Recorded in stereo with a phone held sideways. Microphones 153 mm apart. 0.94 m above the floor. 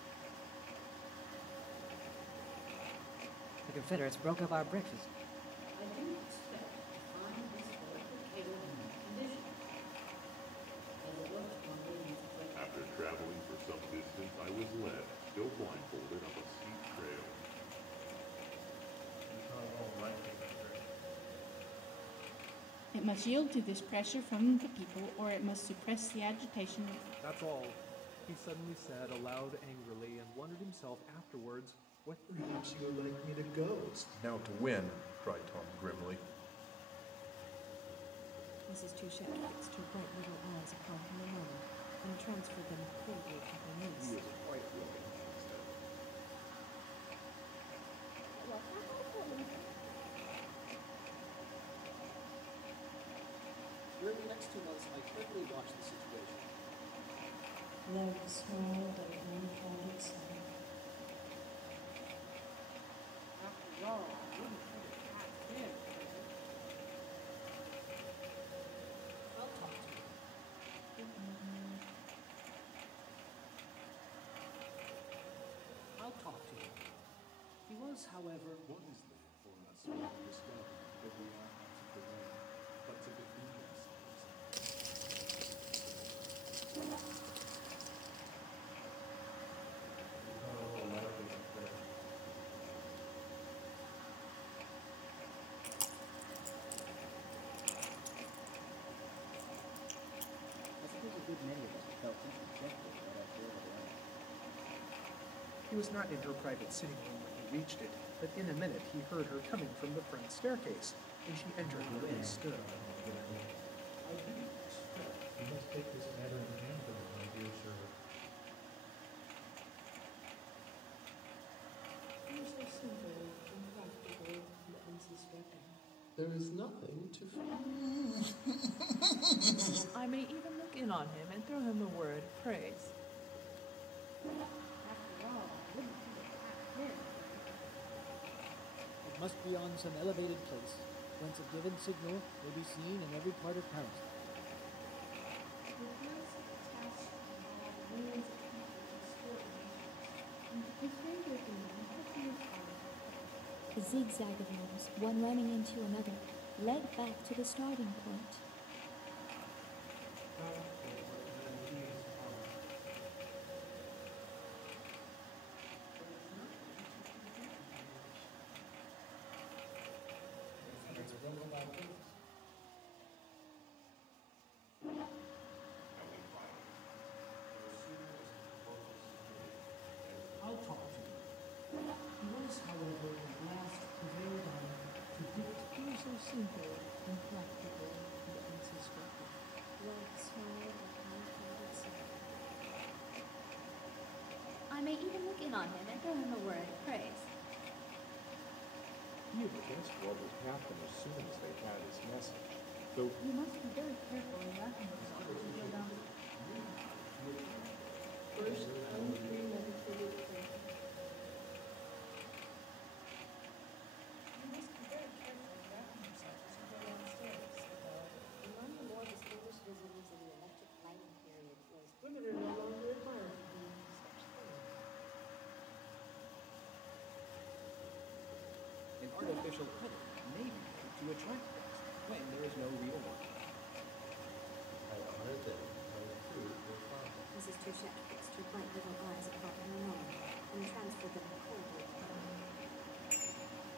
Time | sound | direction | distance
3.7 | a man speaking | 5° right (ahead or behind) | 1.0 m
5.7 | a man speaking | 50° right (ahead or behind) | 9.5 m
12.6 | a man speaking | 15° right (ahead or behind) | 1.7 m
19.3 | a man speaking | 15° left (ahead or behind) | 6 m
22.9 | a woman speaking | 45° left (ahead or behind) | 1.1 m
27.2 | a man speaking | 15° left (ahead or behind) | 0.7 m
32.3 | a man speaking | 65° right (ahead or behind) | 4 m
34.1 | a man speaking | centre (ahead or behind) | 1.5 m
38.7 | a woman speaking | 45° left (ahead or behind) | 0.9 m
44.0 | a man speaking | 80° right | 1.4 m
48.4 | a woman speaking | 50° left (ahead or behind) | 0.9 m
54.0 | a man speaking | 35° right (ahead or behind) | 2 m
57.9 | a woman speaking | 60° right (ahead or behind) | 5 m
63.4 | a woman speaking | 40° right (ahead or behind) | 2.5 m
69.3 | a man speaking | 80° right | 3 m
71.2 | a phone buzzing | 25° right (ahead or behind) | 0.8 m
76.0 | a man speaking | 5° right (ahead or behind) | 1.5 m
78.7 | a man speaking | 60° right (ahead or behind) | 3 m
84.5 | crumpling | 65° right (ahead or behind) | 1.0 m
90.2 | a man speaking | 10° right (ahead or behind) | 10 m
95.6 | chewing | 55° right (ahead or behind) | 1.6 m
100.8 | a man speaking | 75° right (ahead or behind) | 1.4 m
105.7 | a man speaking | centre (ahead or behind) | 1.1 m
111.6 | a man speaking | 40° right (ahead or behind) | 7.5 m
114.0 | a man speaking | 25° right (ahead or behind) | 7.5 m
115.4 | a man speaking | 70° right (ahead or behind) | 3.5 m
122.3 | a woman speaking | 55° right (ahead or behind) | 3.5 m
126.2 | a woman speaking | 35° left (ahead or behind) | 3 m
127.5 | laughter | 30° left (ahead or behind) | 1.5 m
129.9 | a woman speaking | 5° right (ahead or behind) | 1.0 m
134.8 | a woman speaking | 70° right (ahead or behind) | 2 m
139.1 | a man speaking | 30° left (ahead or behind) | 0.5 m
145.8 | a woman speaking | 50° right (ahead or behind) | 8.5 m
150.8 | a woman speaking | 45° left (ahead or behind) | 2 m
153.8 | a woman speaking | 35° left (ahead or behind) | 1.0 m
160.4 | a man speaking | 25° right (ahead or behind) | 8.5 m
166.0 | a woman speaking | 5° right (ahead or behind) | 5.5 m
170.6 | a man speaking | 75° left (ahead or behind) | 4.5 m
176.0 | a man speaking | 70° right (ahead or behind) | 6.5 m
180.4 | a man speaking | 25° left (ahead or behind) | 7 m
185.8 | a woman speaking | 30° right (ahead or behind) | 1.2 m
189.8 | a woman speaking | 60° right (ahead or behind) | 1.5 m
194.7 | a woman speaking | 5° left (ahead or behind) | 2 m
199.3 | a man speaking | 55° left (ahead or behind) | 1.4 m
203.2 | a woman speaking | 10° left (ahead or behind) | 1.8 m
205.0 | a man speaking | 30° left (ahead or behind) | 9.5 m
208.4 | a woman speaking | 45° right (ahead or behind) | 4 m
214.3 | a woman speaking | 65° right (ahead or behind) | 4 m
218.4 | a woman speaking | 55° right (ahead or behind) | 2.5 m
222.0 | a woman speaking | 50° right (ahead or behind) | 2.5 m
229.0 | a man speaking | 50° right (ahead or behind) | 1.1 m
234.9 | a man speaking | 40° right (ahead or behind) | 3.5 m
237.3 | a woman speaking | 15° right (ahead or behind) | 2 m
242.0 | a bicycle bell | 10° right (ahead or behind) | 8 m